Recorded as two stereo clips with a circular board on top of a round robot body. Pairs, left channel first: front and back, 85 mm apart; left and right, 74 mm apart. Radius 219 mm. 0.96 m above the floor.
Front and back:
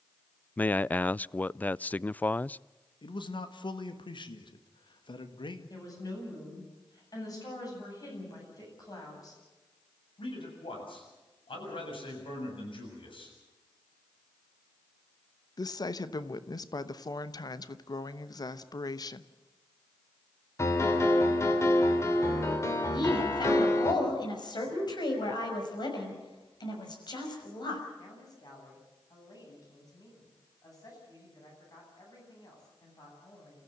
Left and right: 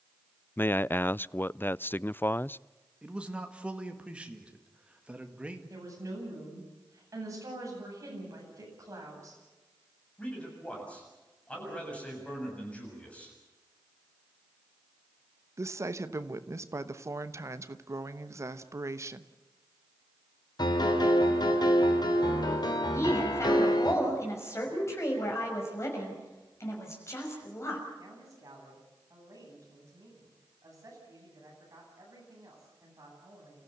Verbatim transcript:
May I ask what that signifies? It was not fully appreciated that a great There was no moon, and the stars were hidden by thick clouds. Read it at once. I would rather say Bernard and Julius. This sight had been witnessed by the Florentines with growing exasperation. He had found a hole in a certain tree where I was living, and it was just luck. Down this gallery, a lane came to meet me, of such beauty that I forgot everything else and thought only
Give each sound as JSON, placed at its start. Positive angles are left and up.
{"t": 0.6, "sound": "a man speaking", "azimuth_deg": 55, "distance_m": 0.5}
{"t": 3.0, "sound": "a man speaking", "azimuth_deg": -15, "distance_m": 2.0}
{"t": 5.7, "sound": "a woman speaking", "azimuth_deg": -45, "distance_m": 9.0}
{"t": 10.2, "sound": "a man speaking", "azimuth_deg": 15, "distance_m": 7.5}
{"t": 15.6, "sound": "a woman speaking", "azimuth_deg": -40, "distance_m": 1.0}
{"t": 20.6, "sound": "a piano", "azimuth_deg": 60, "distance_m": 2.0}
{"t": 22.9, "sound": "a woman speaking", "azimuth_deg": 35, "distance_m": 6.0}
{"t": 28.0, "sound": "a man speaking", "azimuth_deg": -45, "distance_m": 8.5}